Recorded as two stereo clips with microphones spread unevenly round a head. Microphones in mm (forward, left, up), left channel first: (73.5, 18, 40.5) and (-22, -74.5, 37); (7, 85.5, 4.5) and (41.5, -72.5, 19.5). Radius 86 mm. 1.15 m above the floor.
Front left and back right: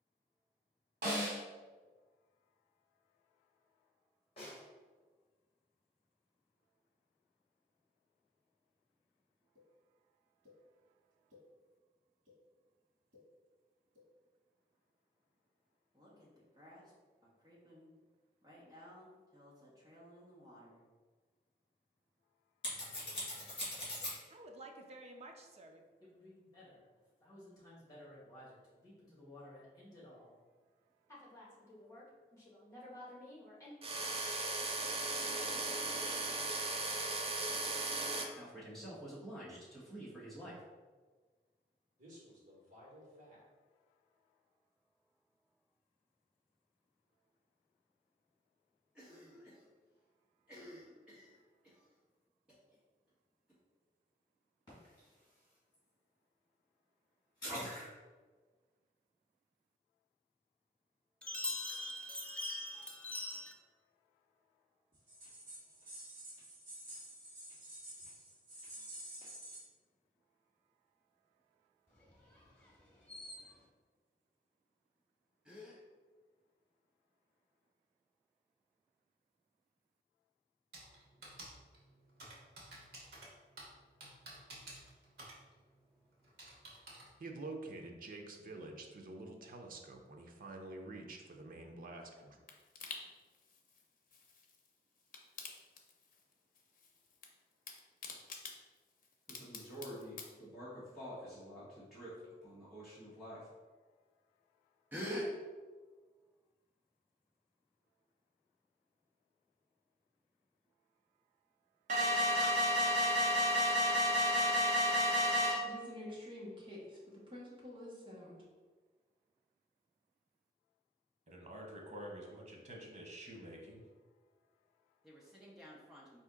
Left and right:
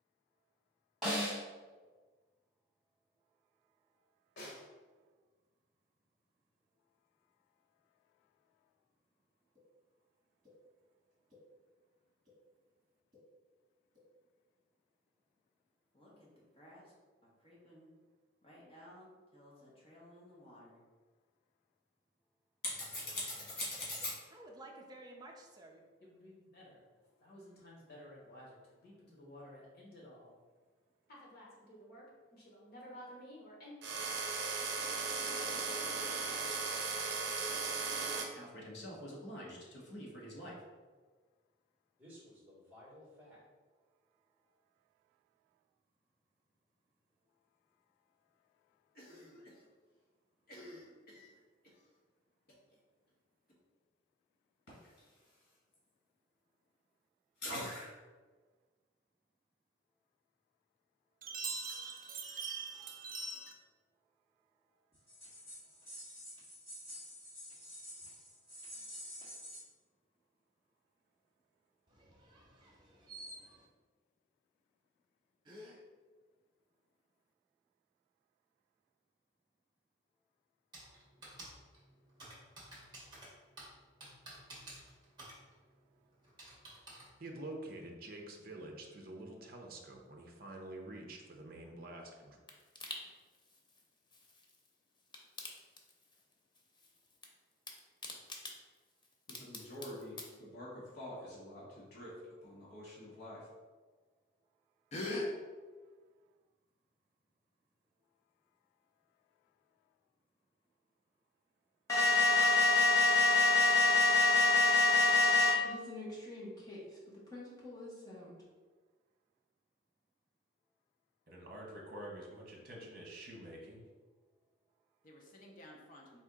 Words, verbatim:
Look at the grass creeping right down till it's a trail in the water. I would like it very much, sir. It would be better, a thousand times better and wiser to leap into the water and end it all. Half a glass will do the work, and she will never bother me or any... Alfred himself was obliged to flee for his life. This was the vital fact. He had located Jake's village through the little telescope when he finally reached for the main blast control. For the majority, the bark of thought is allowed to drift upon the ocean of life. And an art requiring as much attention as shoemaking. They were sitting down front in the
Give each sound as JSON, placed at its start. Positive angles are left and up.
{"t": 1.0, "sound": "a snare drum", "azimuth_deg": -165, "distance_m": 1.7}
{"t": 4.4, "sound": "a snare drum", "azimuth_deg": 95, "distance_m": 1.2}
{"t": 9.6, "sound": "a pop", "azimuth_deg": -135, "distance_m": 1.6}
{"t": 15.9, "sound": "a man speaking", "azimuth_deg": 160, "distance_m": 1.1}
{"t": 22.6, "sound": "scissors", "azimuth_deg": 95, "distance_m": 1.7}
{"t": 24.3, "sound": "a woman speaking", "azimuth_deg": -145, "distance_m": 0.5}
{"t": 26.0, "sound": "a man speaking", "azimuth_deg": 110, "distance_m": 1.5}
{"t": 31.1, "sound": "a woman speaking", "azimuth_deg": 110, "distance_m": 1.4}
{"t": 33.8, "sound": "a drill", "azimuth_deg": -95, "distance_m": 0.6}
{"t": 38.4, "sound": "a man speaking", "azimuth_deg": 130, "distance_m": 1.1}
{"t": 42.0, "sound": "a man speaking", "azimuth_deg": -160, "distance_m": 1.5}
{"t": 49.0, "sound": "a cough", "azimuth_deg": 140, "distance_m": 1.3}
{"t": 54.7, "sound": "a splash", "azimuth_deg": 110, "distance_m": 1.9}
{"t": 61.2, "sound": "a chime", "azimuth_deg": -40, "distance_m": 0.5}
{"t": 64.9, "sound": "a bell", "azimuth_deg": 180, "distance_m": 1.5}
{"t": 71.9, "sound": "a squeak", "azimuth_deg": -30, "distance_m": 0.8}
{"t": 75.5, "sound": "a gasp", "azimuth_deg": -55, "distance_m": 0.9}
{"t": 80.7, "sound": "typing on a keyboard", "azimuth_deg": -145, "distance_m": 1.0}
{"t": 87.2, "sound": "a man speaking", "azimuth_deg": -120, "distance_m": 0.5}
{"t": 92.5, "sound": "a pop", "azimuth_deg": 45, "distance_m": 0.6}
{"t": 99.3, "sound": "a man speaking", "azimuth_deg": 135, "distance_m": 1.1}
{"t": 104.9, "sound": "a gasp", "azimuth_deg": 150, "distance_m": 0.6}
{"t": 111.9, "sound": "an alarm", "azimuth_deg": 175, "distance_m": 0.8}
{"t": 115.6, "sound": "a woman speaking", "azimuth_deg": 170, "distance_m": 1.1}
{"t": 121.3, "sound": "a man speaking", "azimuth_deg": -115, "distance_m": 0.9}
{"t": 125.0, "sound": "a woman speaking", "azimuth_deg": 135, "distance_m": 0.7}